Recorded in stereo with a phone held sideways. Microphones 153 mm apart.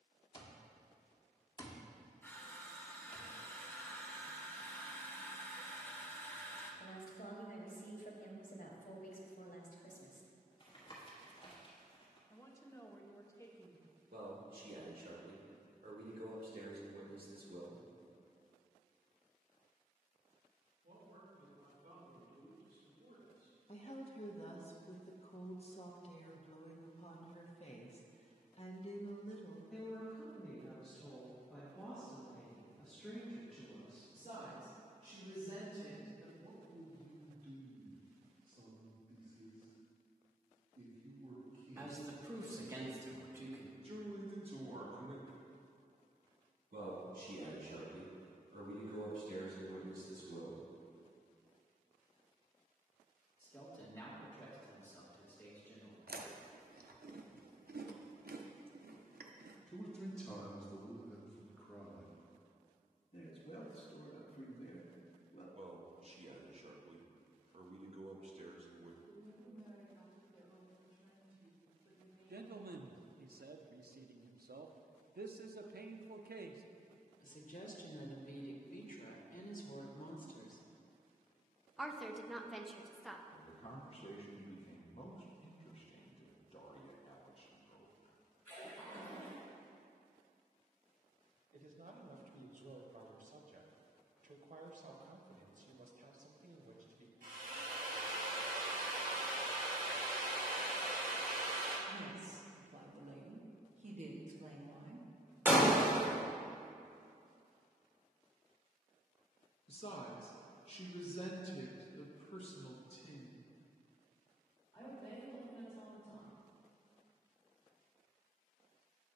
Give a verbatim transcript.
The last flogging I received from him was about four weeks before last Christmas. I want to know where you were taking me. Well, she added sharply, are we to go upstairs and witness this will? What work did my father do to support us? I held her thus with the cold, soft air blowing upon her face, and in a little they were accompanied, I was told, by a Boston lady, a stranger to us. Besides, she resented the what would you do, son of pieces, if you were king? As the proofs against it were taken. Join into our quick. Well, she added sharply, are we to go upstairs and witness this will? Skelton now projected himself to the stage general. Two or three times the little infant cried. There's wealth stored up for you there. Well, well, she added sharply, are we to go upstairs and witness? Gentlemen, he said, reseating himself, this is a painful case. A suggestion that of Vedic Vitra and his horrid monsters. Arthur did not venture to stop. The conversation became most interesting to Daria Allison. It is not enough to be absorbed by your subject. To acquire self-confidence, you must have something in which to be. Yes, replied the lady. He did explain why. Besides, she resented the personal ting. I obey all the all the time.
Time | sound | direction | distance
0.3 | an alarm clock | 30° left (ahead or behind) | 0.9 m
2.2 | crushing | 15° left (ahead or behind) | 0.9 m
6.8 | a woman speaking | 65° left (ahead or behind) | 1.0 m
10.6 | tapping | 35° left (ahead or behind) | 1.3 m
12.3 | a woman speaking | 20° left (ahead or behind) | 0.7 m
14.1 | a man speaking | 85° right | 1.5 m
20.8 | a man speaking | 80° right | 2.5 m
23.7 | a woman speaking | 45° left (ahead or behind) | 0.8 m
29.7 | a woman speaking | 5° left (ahead or behind) | 1.5 m
34.1 | a woman speaking | 50° right (ahead or behind) | 2.5 m
36.4 | a man speaking | 55° right (ahead or behind) | 1.8 m
41.8 | a man speaking | 20° right (ahead or behind) | 1.3 m
43.8 | a man speaking | 40° right (ahead or behind) | 1.5 m
46.7 | a man speaking | 80° right | 2 m
53.4 | a man speaking | 15° left (ahead or behind) | 1.9 m
56.1 | chewing | 85° right | 0.6 m
59.7 | a man speaking | 5° left (ahead or behind) | 1.9 m
63.1 | a man speaking | 55° left (ahead or behind) | 1.1 m
65.5 | a man speaking | 45° right (ahead or behind) | 0.8 m
69.1 | a woman speaking | 30° right (ahead or behind) | 1.8 m
72.3 | a man speaking | 85° right | 0.5 m
77.2 | a woman speaking | 60° left (ahead or behind) | 0.9 m
81.8 | a woman speaking | centre (ahead or behind) | 0.6 m
83.3 | a man speaking | 40° left (ahead or behind) | 0.7 m
88.5 | a splash | 15° left (ahead or behind) | 2.5 m
91.5 | a man speaking | 55° right (ahead or behind) | 0.9 m
97.2 | a drill | 60° right (ahead or behind) | 1.6 m
101.9 | a woman speaking | 50° right (ahead or behind) | 1.0 m
105.5 | breaking glass | 15° right (ahead or behind) | 1.7 m
109.7 | a woman speaking | 45° left (ahead or behind) | 0.9 m
114.7 | a woman speaking | 25° left (ahead or behind) | 2 m